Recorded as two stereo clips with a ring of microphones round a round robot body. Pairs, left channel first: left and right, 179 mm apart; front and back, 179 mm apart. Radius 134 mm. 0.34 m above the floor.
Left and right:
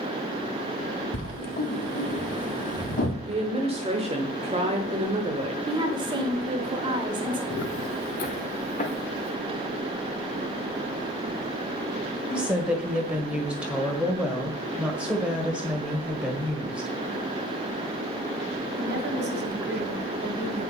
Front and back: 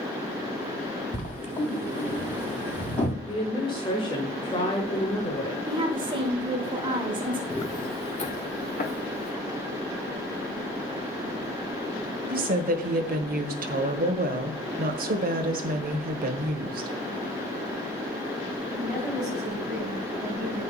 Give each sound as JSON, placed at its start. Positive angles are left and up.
{"t": 1.1, "sound": "writing", "azimuth_deg": 55, "distance_m": 3.5}
{"t": 3.2, "sound": "a woman speaking", "azimuth_deg": -55, "distance_m": 1.2}
{"t": 5.7, "sound": "a woman speaking", "azimuth_deg": -135, "distance_m": 1.0}
{"t": 7.5, "sound": "footsteps", "azimuth_deg": 85, "distance_m": 0.7}
{"t": 12.3, "sound": "a woman speaking", "azimuth_deg": -175, "distance_m": 1.3}
{"t": 18.8, "sound": "a woman speaking", "azimuth_deg": -90, "distance_m": 2.5}